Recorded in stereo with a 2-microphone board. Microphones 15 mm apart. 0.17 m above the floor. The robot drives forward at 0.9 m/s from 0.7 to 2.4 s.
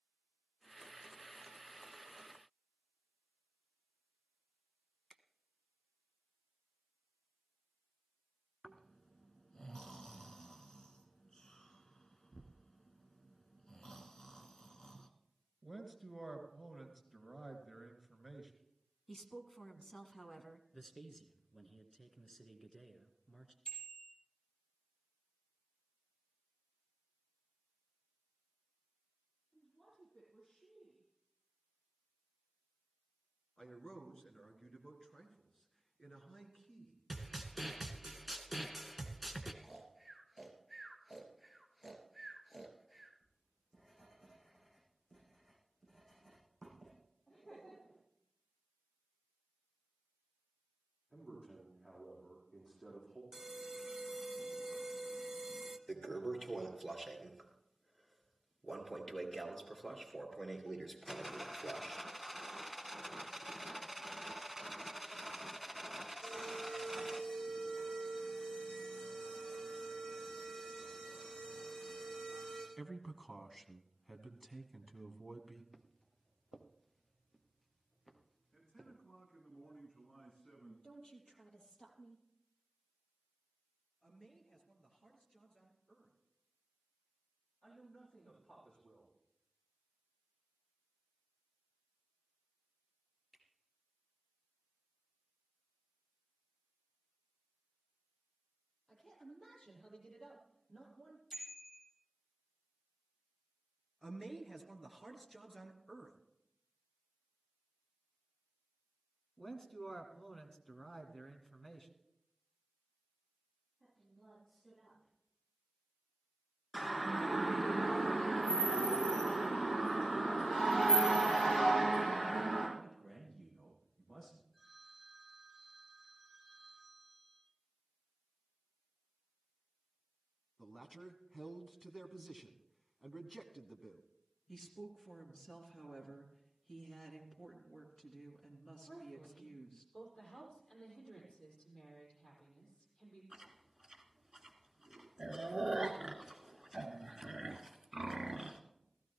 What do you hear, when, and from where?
5.1 s a finger snap: 25° right (ahead or behind), 0.9 m
8.6 s snoring: 50° left (ahead or behind), 1.2 m
15.6 s a man speaking: 5° left (ahead or behind), 2.5 m
19.1 s a woman speaking: 40° left (ahead or behind), 1.2 m
20.7 s a man speaking: 25° left (ahead or behind), 1.8 m
23.6 s a bicycle bell: 75° left (ahead or behind), 4 m
29.5 s a woman speaking: 65° left (ahead or behind), 5 m
33.6 s a man speaking: 55° left (ahead or behind), 2.5 m
37.1 s a snare drum: centre (ahead or behind), 1.6 m
39.6 s snoring: 5° right (ahead or behind), 2 m
43.2 s writing: 35° left (ahead or behind), 9.5 m
47.3 s laughter: 65° left (ahead or behind), 6.5 m
51.1 s a man speaking: centre (ahead or behind), 6 m
53.3 s an alarm: 30° right (ahead or behind), 1.2 m
55.9 s a toilet flushing: 15° left (ahead or behind), 2 m
61.1 s a rattle: 35° right (ahead or behind), 0.9 m
66.2 s an alarm: 70° left (ahead or behind), 9.5 m
72.8 s a man speaking: 10° left (ahead or behind), 1.3 m
75.7 s footsteps: 35° left (ahead or behind), 1.2 m; by 78.9 s 30° left (ahead or behind), 3 m
78.5 s a man speaking: 80° left, 9.5 m
80.8 s a woman speaking: 75° left (ahead or behind), 4 m
84.0 s a man speaking: 65° left (ahead or behind), 3.5 m
87.6 s a man speaking: 80° left, 9 m
93.3 s a finger snap: 10° left (ahead or behind), 3 m
98.9 s a man speaking: 70° left (ahead or behind), 6 m
101.3 s a bicycle bell: 10° left (ahead or behind), 4 m
104.0 s a man speaking: 20° left (ahead or behind), 2.5 m
109.4 s a man speaking: 40° left (ahead or behind), 2 m
113.8 s a woman speaking: 10° left (ahead or behind), 9.5 m
116.7 s a siren: 10° left (ahead or behind), 4 m; by 122.7 s 65° left (ahead or behind), 11 m
122.8 s a man speaking: 30° left (ahead or behind), 7 m
124.5 s a phone ringing: 20° left (ahead or behind), 8.5 m
130.6 s a man speaking: 15° left (ahead or behind), 1.1 m
134.5 s a woman speaking: 40° left (ahead or behind), 2.5 m
138.9 s a woman speaking: 80° left, 7 m
143.3 s chewing: 35° right (ahead or behind), 1.7 m